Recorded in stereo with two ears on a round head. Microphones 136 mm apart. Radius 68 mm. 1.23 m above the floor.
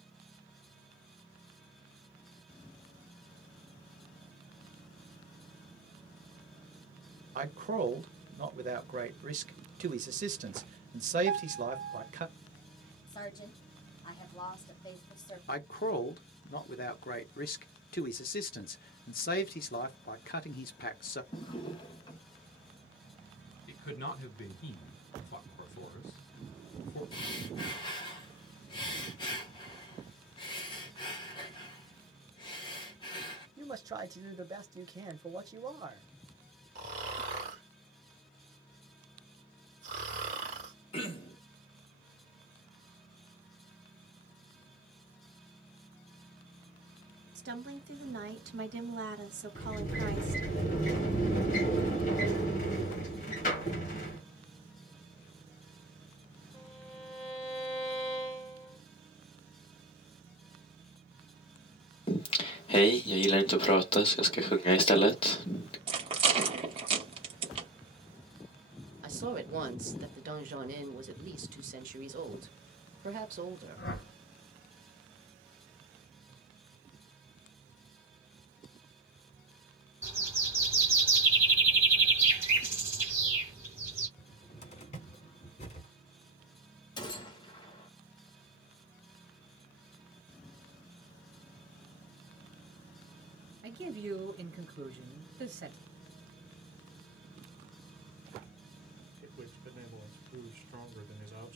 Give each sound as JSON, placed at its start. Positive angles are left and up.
{"t": 7.3, "sound": "a man speaking", "side_deg": -55, "distance_m": 0.7}
{"t": 11.3, "sound": "a piano", "side_deg": -50, "distance_m": 0.8}
{"t": 13.1, "sound": "a woman speaking", "side_deg": 30, "distance_m": 0.8}
{"t": 15.5, "sound": "a man speaking", "side_deg": 60, "distance_m": 0.6}
{"t": 21.3, "sound": "a drawer", "side_deg": 30, "distance_m": 0.5}
{"t": 23.7, "sound": "a man speaking", "side_deg": 80, "distance_m": 0.9}
{"t": 27.1, "sound": "breathing", "side_deg": 30, "distance_m": 0.7}
{"t": 33.6, "sound": "a man speaking", "side_deg": -25, "distance_m": 0.7}
{"t": 36.8, "sound": "snoring", "side_deg": -50, "distance_m": 1.2}
{"t": 40.9, "sound": "throat clearing", "side_deg": 35, "distance_m": 0.8}
{"t": 47.4, "sound": "a woman speaking", "side_deg": -80, "distance_m": 1.2}
{"t": 49.5, "sound": "a sliding door", "side_deg": 55, "distance_m": 0.8}
{"t": 56.5, "sound": "a violin", "side_deg": 10, "distance_m": 1.1}
{"t": 62.1, "sound": "singing", "side_deg": 35, "distance_m": 0.8}
{"t": 65.9, "sound": "a rattle", "side_deg": -35, "distance_m": 0.9}
{"t": 69.0, "sound": "a woman speaking", "side_deg": -60, "distance_m": 0.8}
{"t": 73.8, "sound": "a whoosh", "side_deg": 85, "distance_m": 0.7}
{"t": 80.0, "sound": "a bird", "side_deg": -15, "distance_m": 1.1}
{"t": 84.2, "sound": "a cupboard door", "side_deg": 45, "distance_m": 1.1}
{"t": 87.0, "sound": "a gunshot", "side_deg": 30, "distance_m": 0.7}
{"t": 93.6, "sound": "a man speaking", "side_deg": -85, "distance_m": 1.2}
{"t": 99.2, "sound": "a man speaking", "side_deg": -60, "distance_m": 1.0}